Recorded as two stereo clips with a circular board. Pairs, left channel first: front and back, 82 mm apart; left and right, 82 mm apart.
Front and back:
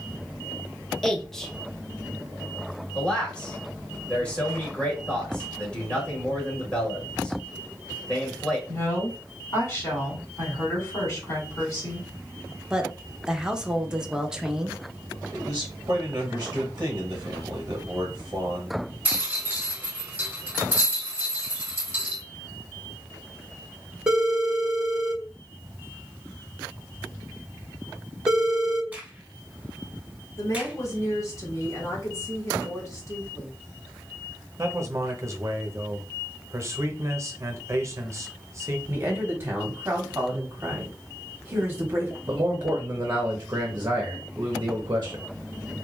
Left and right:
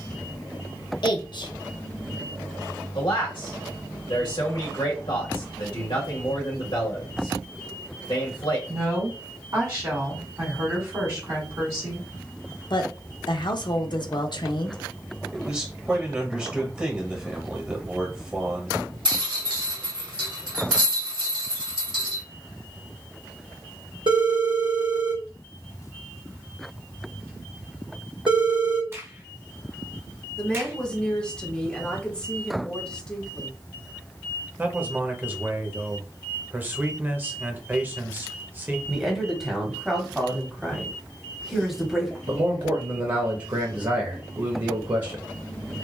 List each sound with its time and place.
1.0 s a woman speaking: 85° left, 0.6 m
3.0 s a man speaking: 75° left, 1.1 m
8.7 s a woman speaking: 50° right, 1.8 m
12.7 s a woman speaking: 100° left, 0.5 m
15.3 s a man speaking: 150° right, 0.7 m
19.1 s a rattle: 115° right, 1.1 m
24.1 s a phone ringing: 100° right, 1.1 m
28.9 s a crack: 120° right, 0.8 m
30.4 s a woman speaking: 15° left, 1.0 m
34.6 s a man speaking: 145° right, 0.6 m
38.9 s a man speaking: 170° right, 0.9 m
42.3 s a man speaking: 125° right, 0.7 m